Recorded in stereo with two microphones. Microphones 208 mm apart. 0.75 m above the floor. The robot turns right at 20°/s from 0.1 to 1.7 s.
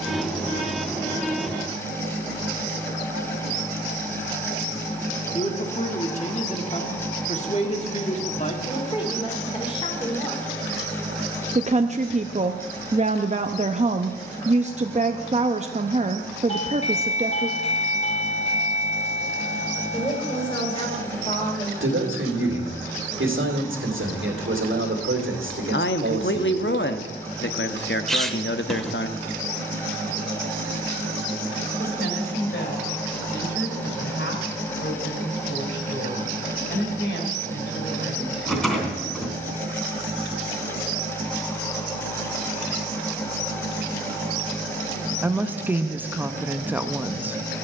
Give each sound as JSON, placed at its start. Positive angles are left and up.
{"t": 5.3, "sound": "a man speaking", "side_deg": 35, "distance_m": 1.6}
{"t": 8.7, "sound": "a woman speaking", "side_deg": 25, "distance_m": 3.0}
{"t": 11.6, "sound": "a woman speaking", "side_deg": -35, "distance_m": 0.6}
{"t": 16.5, "sound": "a doorbell", "side_deg": 30, "distance_m": 1.1}
{"t": 19.9, "sound": "a woman speaking", "side_deg": 25, "distance_m": 4.5}
{"t": 21.8, "sound": "a man speaking", "side_deg": -75, "distance_m": 2.5}
{"t": 25.7, "sound": "a man speaking", "side_deg": 60, "distance_m": 0.8}
{"t": 28.1, "sound": "a squeak", "side_deg": 0, "distance_m": 0.9}
{"t": 31.8, "sound": "a woman speaking", "side_deg": 60, "distance_m": 2.5}
{"t": 38.5, "sound": "a rattle", "side_deg": 5, "distance_m": 3.0}
{"t": 45.2, "sound": "a woman speaking", "side_deg": -10, "distance_m": 0.7}